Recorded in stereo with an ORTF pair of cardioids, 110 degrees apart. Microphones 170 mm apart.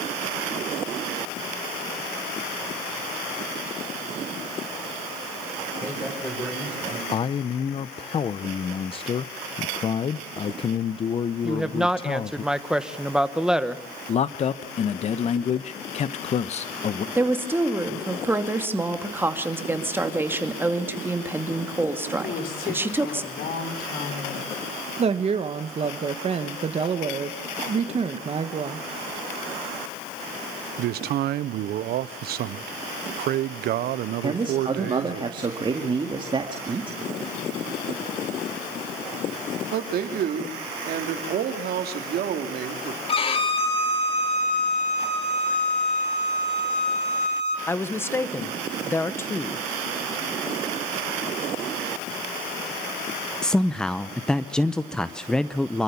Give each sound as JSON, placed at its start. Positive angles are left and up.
{"t": 5.8, "sound": "a man speaking", "azimuth_deg": 5, "distance_m": 5.5}
{"t": 7.1, "sound": "a man speaking", "azimuth_deg": 35, "distance_m": 0.6}
{"t": 11.4, "sound": "a woman speaking", "azimuth_deg": -5, "distance_m": 1.4}
{"t": 14.1, "sound": "a man speaking", "azimuth_deg": 40, "distance_m": 1.0}
{"t": 17.1, "sound": "a woman speaking", "azimuth_deg": -10, "distance_m": 2.5}
{"t": 22.2, "sound": "a woman speaking", "azimuth_deg": 65, "distance_m": 5.5}
{"t": 25.0, "sound": "a woman speaking", "azimuth_deg": -35, "distance_m": 1.4}
{"t": 30.8, "sound": "a man speaking", "azimuth_deg": -70, "distance_m": 0.8}
{"t": 34.2, "sound": "a man speaking", "azimuth_deg": -30, "distance_m": 2.0}
{"t": 39.7, "sound": "a man speaking", "azimuth_deg": -65, "distance_m": 2.5}
{"t": 43.1, "sound": "a violin", "azimuth_deg": 35, "distance_m": 3.5}
{"t": 47.7, "sound": "a woman speaking", "azimuth_deg": 15, "distance_m": 1.3}
{"t": 53.4, "sound": "a man speaking", "azimuth_deg": 5, "distance_m": 0.6}